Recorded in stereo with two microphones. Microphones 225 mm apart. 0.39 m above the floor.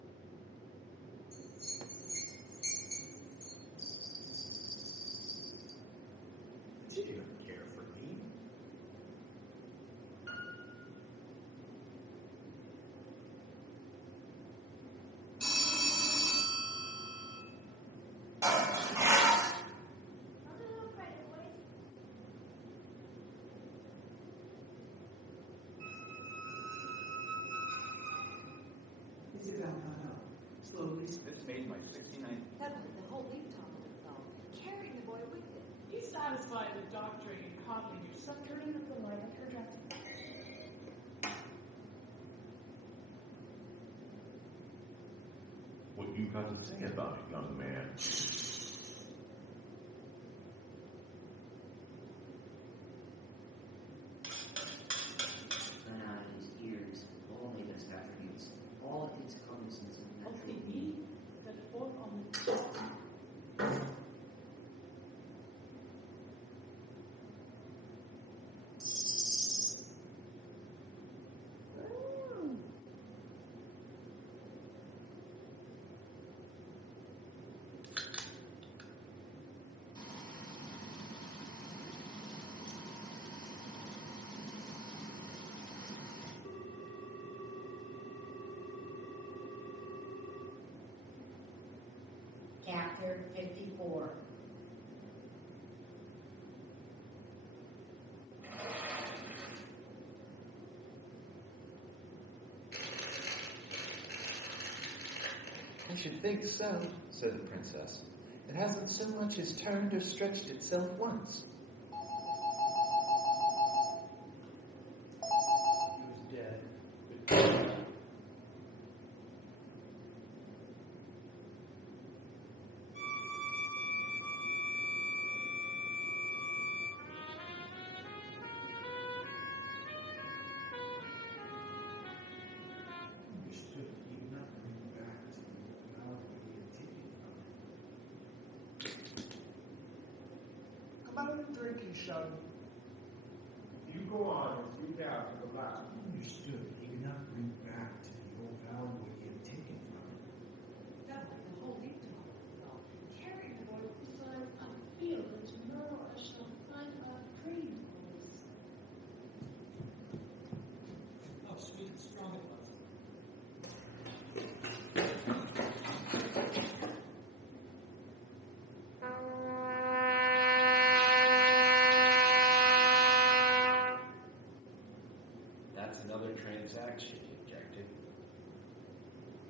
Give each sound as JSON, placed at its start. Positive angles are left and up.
{"t": 1.3, "sound": "a bell", "side_deg": 40, "distance_m": 2.0}
{"t": 3.8, "sound": "a bell", "side_deg": -25, "distance_m": 0.8}
{"t": 6.8, "sound": "a man speaking", "side_deg": -15, "distance_m": 1.5}
{"t": 10.3, "sound": "a piano", "side_deg": 70, "distance_m": 1.9}
{"t": 15.4, "sound": "a phone ringing", "side_deg": 5, "distance_m": 1.9}
{"t": 18.4, "sound": "dishes clattering", "side_deg": -15, "distance_m": 1.4}
{"t": 20.4, "sound": "a woman speaking", "side_deg": 10, "distance_m": 2.5}
{"t": 25.8, "sound": "a squeak", "side_deg": -60, "distance_m": 1.4}
{"t": 29.3, "sound": "a woman speaking", "side_deg": -50, "distance_m": 3.0}
{"t": 31.2, "sound": "a man speaking", "side_deg": -5, "distance_m": 1.2}
{"t": 32.6, "sound": "a woman speaking", "side_deg": -25, "distance_m": 1.3}
{"t": 35.9, "sound": "a woman speaking", "side_deg": 25, "distance_m": 2.5}
{"t": 38.4, "sound": "a woman speaking", "side_deg": 35, "distance_m": 1.7}
{"t": 39.9, "sound": "a clunk", "side_deg": 35, "distance_m": 1.1}
{"t": 46.0, "sound": "a man speaking", "side_deg": -10, "distance_m": 1.7}
{"t": 48.0, "sound": "laughter", "side_deg": -45, "distance_m": 1.6}
{"t": 54.2, "sound": "cutlery clinking", "side_deg": -65, "distance_m": 1.0}
{"t": 55.8, "sound": "a man speaking", "side_deg": 45, "distance_m": 3.0}
{"t": 60.2, "sound": "a woman speaking", "side_deg": 10, "distance_m": 2.0}
{"t": 62.3, "sound": "a thud", "side_deg": -75, "distance_m": 1.7}
{"t": 68.8, "sound": "a rattle", "side_deg": -20, "distance_m": 1.1}
{"t": 71.7, "sound": "a cat meowing", "side_deg": -50, "distance_m": 0.7}
{"t": 77.8, "sound": "a crack", "side_deg": -5, "distance_m": 0.7}
{"t": 80.0, "sound": "frying", "side_deg": 20, "distance_m": 1.9}
{"t": 86.4, "sound": "a ringtone", "side_deg": 85, "distance_m": 3.5}
{"t": 92.6, "sound": "a woman speaking", "side_deg": -35, "distance_m": 2.0}
{"t": 98.4, "sound": "a sliding door", "side_deg": -10, "distance_m": 1.4}
{"t": 102.7, "sound": "chewing", "side_deg": 45, "distance_m": 1.2}
{"t": 105.9, "sound": "a man speaking", "side_deg": -40, "distance_m": 1.0}
{"t": 111.9, "sound": "a phone ringing", "side_deg": 15, "distance_m": 1.3}
{"t": 116.0, "sound": "a man speaking", "side_deg": 25, "distance_m": 1.2}
{"t": 117.3, "sound": "a door slam", "side_deg": 40, "distance_m": 1.1}
{"t": 122.9, "sound": "a violin", "side_deg": -65, "distance_m": 3.0}
{"t": 127.0, "sound": "a trumpet", "side_deg": 25, "distance_m": 0.7}
{"t": 133.2, "sound": "a man speaking", "side_deg": -70, "distance_m": 4.0}
{"t": 138.8, "sound": "a crack", "side_deg": 10, "distance_m": 1.0}
{"t": 141.1, "sound": "a woman speaking", "side_deg": -15, "distance_m": 0.9}
{"t": 143.7, "sound": "a woman speaking", "side_deg": 45, "distance_m": 3.0}
{"t": 145.9, "sound": "a man speaking", "side_deg": 45, "distance_m": 3.5}
{"t": 151.1, "sound": "a woman speaking", "side_deg": -45, "distance_m": 1.8}
{"t": 154.0, "sound": "a woman speaking", "side_deg": -55, "distance_m": 2.5}
{"t": 159.4, "sound": "running footsteps", "side_deg": 45, "distance_m": 0.8}
{"t": 161.4, "sound": "a man speaking", "side_deg": 45, "distance_m": 1.4}
{"t": 163.6, "sound": "running footsteps", "side_deg": 75, "distance_m": 1.4}
{"t": 169.0, "sound": "a trumpet", "side_deg": -45, "distance_m": 0.5}
{"t": 175.6, "sound": "a man speaking", "side_deg": 25, "distance_m": 1.2}